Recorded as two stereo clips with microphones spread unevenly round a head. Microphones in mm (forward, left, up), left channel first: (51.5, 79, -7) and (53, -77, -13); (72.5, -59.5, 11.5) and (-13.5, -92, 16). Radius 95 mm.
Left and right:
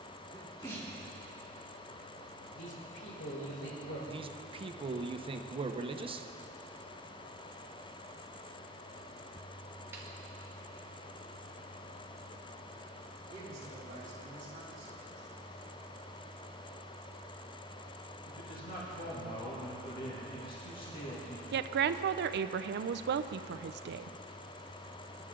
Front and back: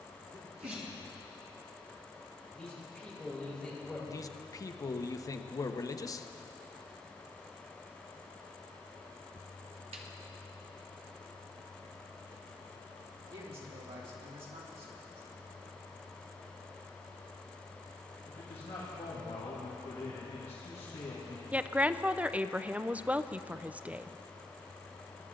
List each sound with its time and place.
0.3 s a sneeze: 165° left, 3 m
2.5 s a man speaking: 110° left, 4 m
4.1 s a man speaking: 30° right, 0.9 m
9.9 s a snare drum: 170° right, 1.1 m
13.3 s a man speaking: 145° right, 3 m
18.3 s a man speaking: 60° left, 2.5 m
21.5 s a woman speaking: 85° right, 0.5 m